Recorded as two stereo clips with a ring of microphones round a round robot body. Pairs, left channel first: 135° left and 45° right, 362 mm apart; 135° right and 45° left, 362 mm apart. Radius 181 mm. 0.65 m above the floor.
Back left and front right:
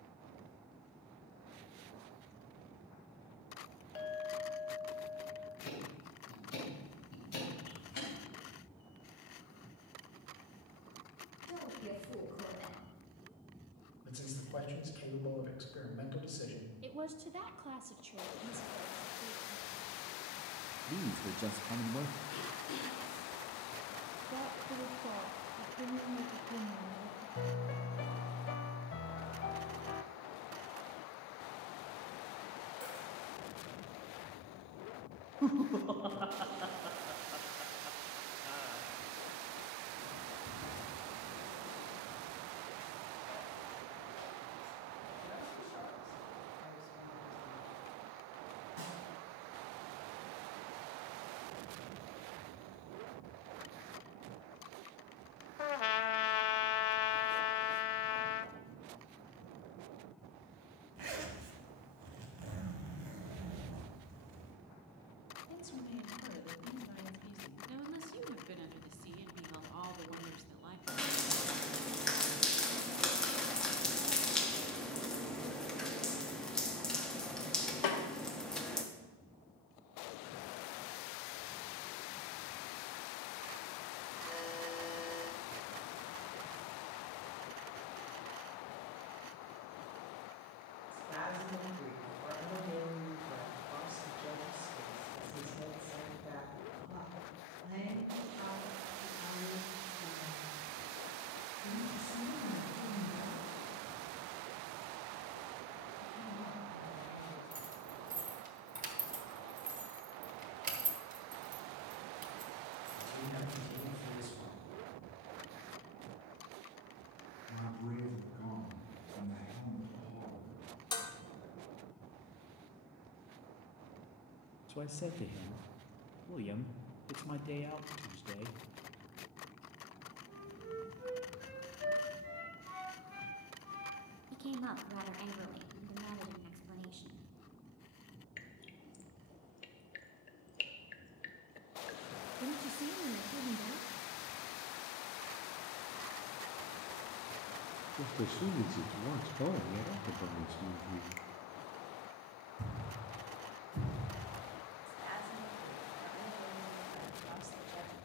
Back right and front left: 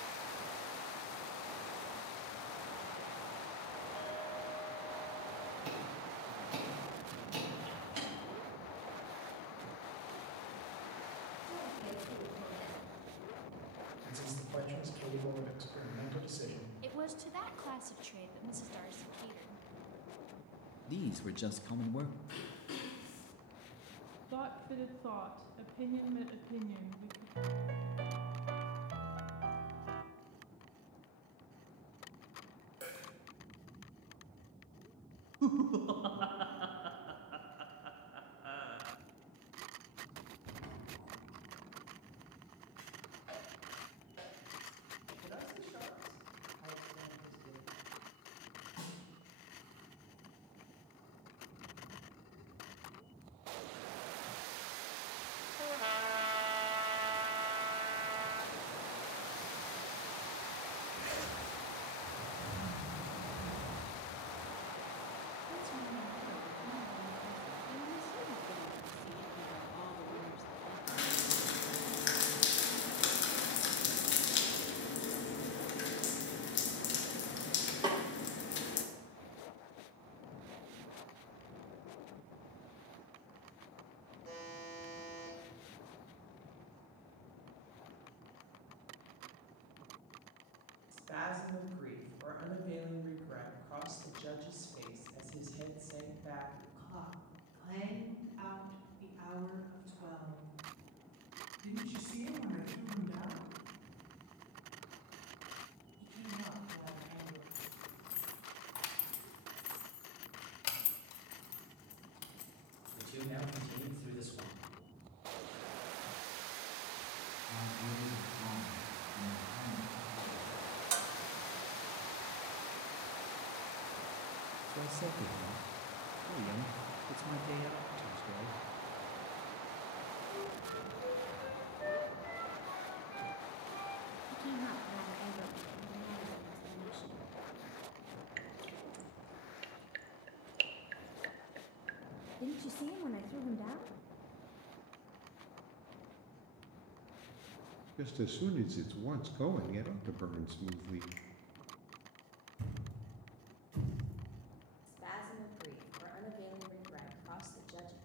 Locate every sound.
4.0 s a clink: 150° left, 1.6 m
5.7 s ticking: 70° left, 3.5 m
11.4 s a woman speaking: straight ahead, 5 m
14.1 s a man speaking: 85° left, 3 m
16.8 s a woman speaking: 25° left, 0.8 m
20.9 s a man speaking: 125° right, 0.5 m
22.3 s throat clearing: straight behind, 0.8 m
24.3 s a woman speaking: 20° left, 0.7 m
27.4 s a piano: 90° left, 0.5 m
32.8 s a dropped coin: 15° right, 4.5 m
35.4 s laughter: 35° left, 0.6 m
40.4 s footsteps: 15° left, 4 m; by 45.1 s 5° right, 5.5 m
45.2 s a man speaking: 120° left, 2.5 m
48.8 s a snare drum: 55° right, 3.5 m
55.6 s a trumpet: 120° left, 0.6 m
61.0 s a zipper: 10° right, 1.8 m
65.5 s a woman speaking: 120° left, 1.4 m
67.7 s a woman speaking: 70° right, 0.8 m
70.9 s dripping: 140° right, 1.1 m
77.8 s a snare drum: 125° left, 1.6 m
84.2 s a buzzer: 40° left, 6 m
90.9 s a woman speaking: 40° left, 2.5 m
96.6 s a woman speaking: 20° left, 6.5 m
101.6 s a woman speaking: 70° left, 4.5 m
106.0 s a woman speaking: 110° left, 3 m
107.5 s keys jangling: 115° right, 1.4 m
113.0 s a man speaking: 20° right, 6.5 m
117.5 s a man speaking: 70° left, 4.5 m
120.9 s dishes clattering: 55° left, 1.0 m
124.7 s a man speaking: 80° left, 0.7 m
130.3 s a flute: 20° left, 4 m
134.3 s a woman speaking: 85° right, 1.0 m
138.4 s dripping: 65° left, 0.6 m
142.4 s a woman speaking: 65° right, 0.7 m
148.0 s a man speaking: 80° left, 0.6 m
151.1 s a finger snap: 160° left, 0.5 m
152.6 s a thud: 10° left, 1.5 m
154.9 s a woman speaking: 55° right, 1.8 m